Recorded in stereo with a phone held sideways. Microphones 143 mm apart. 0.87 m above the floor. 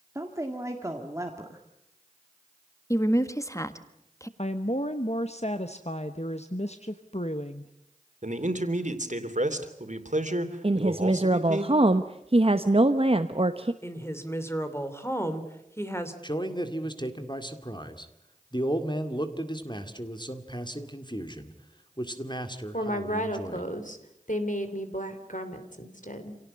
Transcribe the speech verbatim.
Something like a leper. He removed his hat. I am more and more satisfied there is mischief brewing. Then the intermediate state of rest will be a pleasure. In his miserable home, he has no lamp or ca- In his miserable home, he has... Showing that he was taken by surprise, the old man looked at his master with some passing confusion, which the master... For my bridal clothes, they made me black garments instead.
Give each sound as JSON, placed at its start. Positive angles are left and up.
{"t": 0.1, "sound": "a woman speaking", "side_deg": -20, "distance_m": 1.9}
{"t": 2.9, "sound": "a woman speaking", "side_deg": 20, "distance_m": 1.6}
{"t": 4.4, "sound": "a woman speaking", "side_deg": 50, "distance_m": 1.0}
{"t": 8.2, "sound": "a man speaking", "side_deg": -60, "distance_m": 3.0}
{"t": 10.6, "sound": "a woman speaking", "side_deg": -45, "distance_m": 0.9}
{"t": 13.8, "sound": "a woman speaking", "side_deg": 20, "distance_m": 3.0}
{"t": 16.2, "sound": "a man speaking", "side_deg": 30, "distance_m": 2.0}
{"t": 22.7, "sound": "a woman speaking", "side_deg": 65, "distance_m": 3.0}